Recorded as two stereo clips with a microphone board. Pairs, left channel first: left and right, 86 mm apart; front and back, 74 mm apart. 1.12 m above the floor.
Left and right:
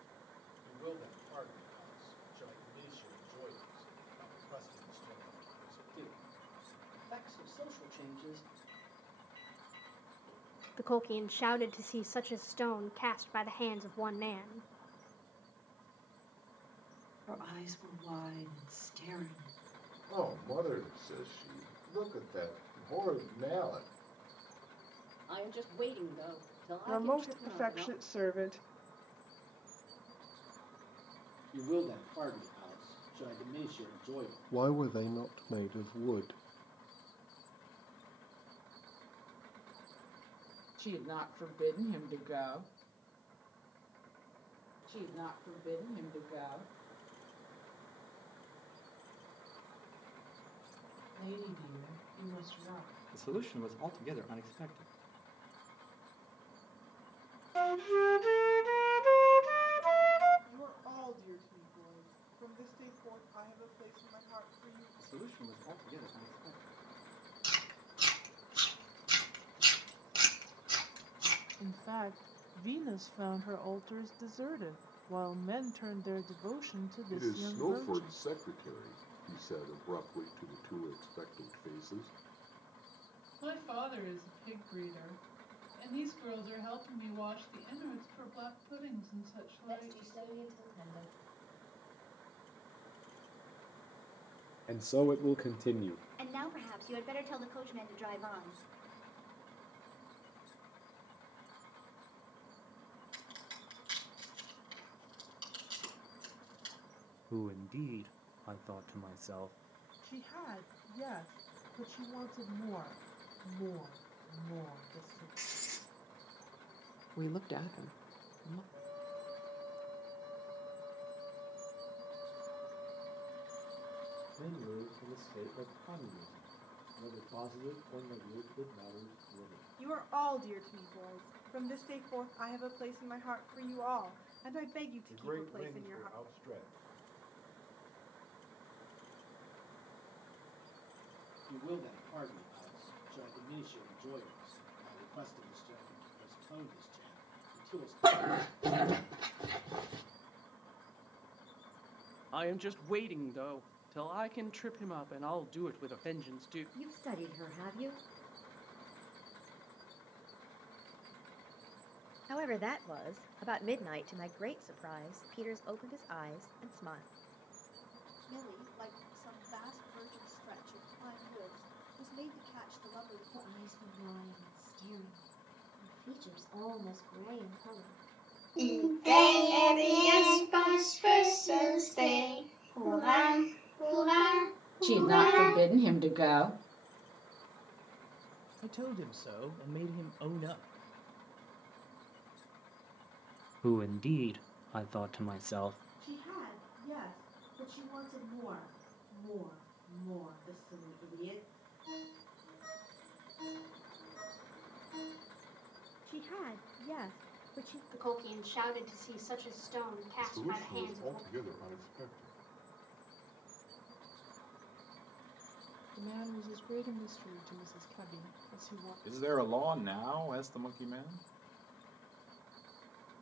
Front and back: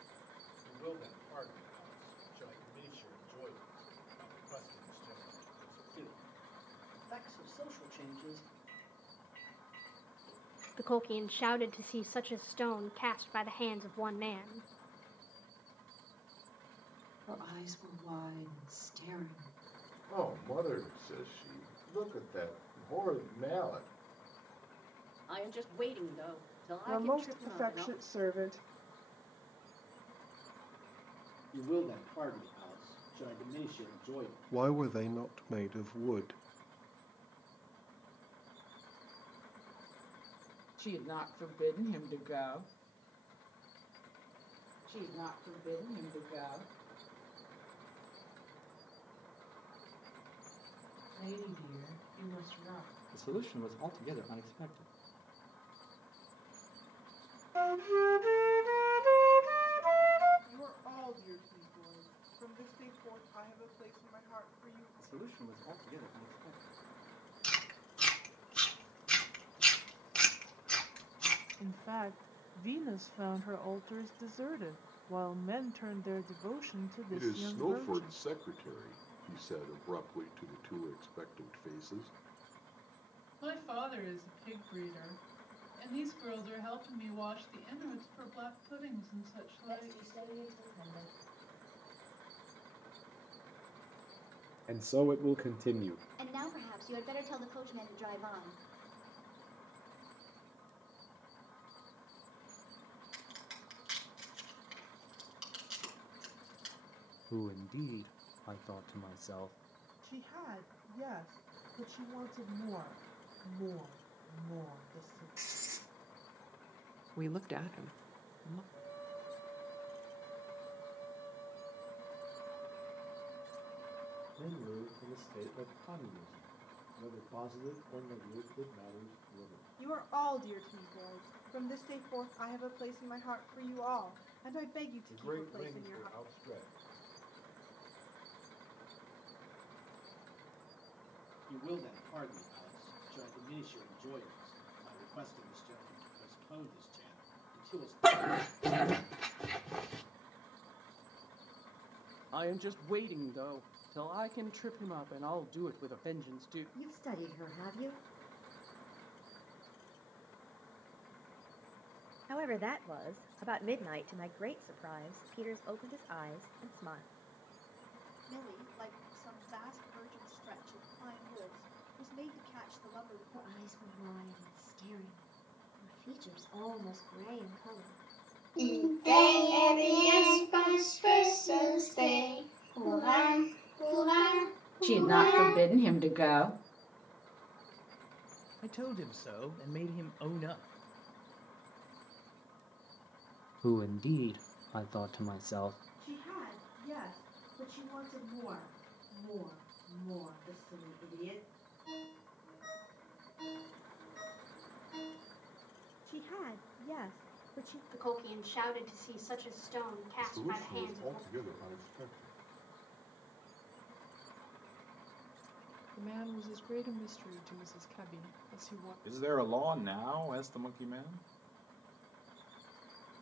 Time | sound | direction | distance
0.6 | a man speaking | 60° right | 5 m
5.9 | a man speaking | 75° right | 7.5 m
8.7 | a microwave | 70° right | 8 m
10.8 | a woman speaking | 50° left | 0.6 m
17.3 | a woman speaking | 150° right | 2.5 m
20.1 | a man speaking | 65° right | 2.5 m
25.3 | a woman speaking | 90° right | 2 m
26.9 | a woman speaking | 170° right | 0.9 m
31.5 | a man speaking | 45° right | 1.9 m
34.5 | a man speaking | 80° left | 0.5 m
40.8 | a woman speaking | 45° right | 1.4 m
44.9 | a woman speaking | 105° right | 4.5 m
51.2 | a woman speaking | 55° right | 6.5 m
53.1 | a man speaking | 5° left | 1.0 m
57.5 | a flute | straight behind | 0.7 m
60.5 | a woman speaking | 65° right | 2.0 m
65.0 | a man speaking | 125° right | 2.5 m
67.4 | chewing | 75° right | 1.9 m
71.6 | a woman speaking | 130° right | 0.6 m
77.1 | a man speaking | 85° left | 0.9 m
83.4 | a woman speaking | 90° right | 7 m
89.7 | a woman speaking | 125° right | 5 m
94.7 | a man speaking | 140° left | 0.5 m
96.2 | a woman speaking | 155° right | 2.5 m
103.1 | a crack | 100° right | 6 m
107.3 | a man speaking | 35° right | 0.5 m
110.0 | a woman speaking | 160° left | 1.1 m
115.4 | writing | 130° right | 3.5 m
117.2 | a woman speaking | 105° left | 0.7 m
118.7 | a flute | 50° right | 5.5 m
124.4 | a man speaking | 105° right | 1.6 m
129.8 | a woman speaking | 20° right | 1.3 m
135.1 | a man speaking | 35° right | 2 m
141.5 | a man speaking | 80° right | 2.5 m
148.0 | a dog barking | 85° right | 1.2 m
152.3 | a woman speaking | 175° right | 0.6 m
156.8 | a woman speaking | 25° right | 1.3 m
162.3 | a woman speaking | 160° right | 0.6 m
168.3 | a woman speaking | 100° right | 2.5 m
173.3 | a woman speaking | 95° right | 7 m
178.6 | singing | 5° right | 1.2 m
184.8 | a woman speaking | 70° right | 2 m
188.6 | a man speaking | 75° right | 0.6 m
193.6 | a man speaking | 10° left | 0.5 m
196.0 | a woman speaking | 70° right | 7.5 m
201.8 | a ringtone | 90° right | 7 m
206.1 | a woman speaking | 35° left | 0.6 m
207.9 | a woman speaking | 45° right | 3.5 m
210.2 | a man speaking | 130° right | 3.5 m
216.0 | a woman speaking | 95° right | 1.5 m
219.1 | a man speaking | 140° right | 1.0 m